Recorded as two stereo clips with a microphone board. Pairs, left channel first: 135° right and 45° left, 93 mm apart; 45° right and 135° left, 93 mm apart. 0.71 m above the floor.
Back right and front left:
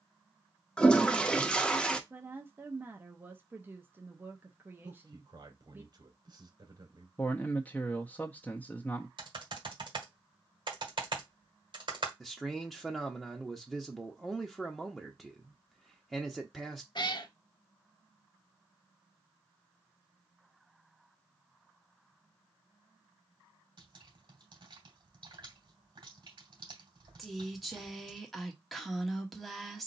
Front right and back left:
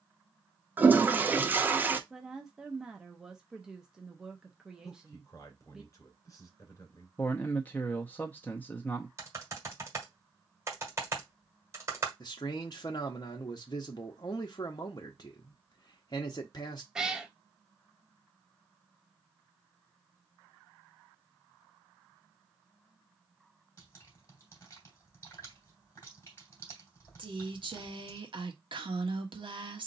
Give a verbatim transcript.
But as their matter was produced in the work of creation... Look, he cried, pointing to it. This is evidently... For an immaterial substance is not... The strange phenomenon was visible only for a moment or two, and as it passed... D J Iconoblast.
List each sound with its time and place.
0.8 s a toilet flushing: 160° left, 0.6 m
2.1 s a woman speaking: 65° left, 0.8 m
4.8 s a man speaking: 10° left, 2.5 m
7.2 s a man speaking: 90° right, 0.6 m
9.2 s typing on a keyboard: 75° left, 1.7 m
12.2 s a man speaking: 45° right, 0.8 m
16.9 s a cat meowing: 145° right, 0.7 m
23.8 s dripping: 15° left, 2.5 m
27.2 s a woman speaking: 135° left, 1.1 m